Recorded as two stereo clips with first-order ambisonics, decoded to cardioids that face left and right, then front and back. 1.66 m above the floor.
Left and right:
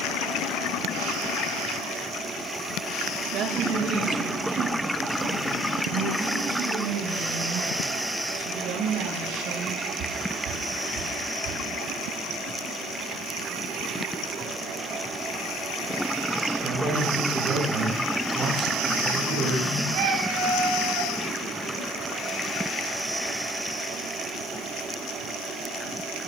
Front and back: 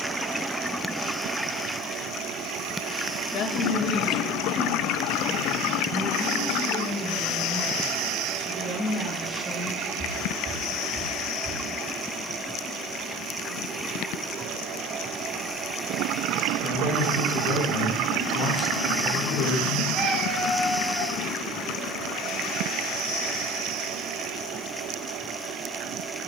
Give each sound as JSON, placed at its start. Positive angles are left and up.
{"t": 3.3, "sound": "a woman speaking", "azimuth_deg": -40, "distance_m": 2.5}
{"t": 10.0, "sound": "footsteps", "azimuth_deg": -105, "distance_m": 3.0}
{"t": 16.6, "sound": "a man speaking", "azimuth_deg": -35, "distance_m": 5.5}
{"t": 19.9, "sound": "a cat meowing", "azimuth_deg": -105, "distance_m": 7.0}